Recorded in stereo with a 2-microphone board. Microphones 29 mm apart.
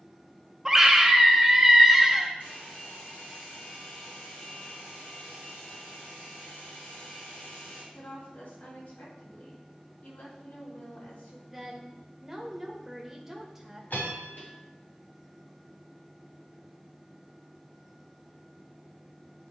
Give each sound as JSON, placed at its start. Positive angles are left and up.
{"t": 0.7, "sound": "a scream", "side_deg": -15, "distance_m": 1.8}
{"t": 2.4, "sound": "a hair dryer", "side_deg": 85, "distance_m": 3.0}
{"t": 7.9, "sound": "a woman speaking", "side_deg": 60, "distance_m": 4.0}
{"t": 11.5, "sound": "a woman speaking", "side_deg": -10, "distance_m": 1.6}
{"t": 13.9, "sound": "a bell", "side_deg": 85, "distance_m": 3.5}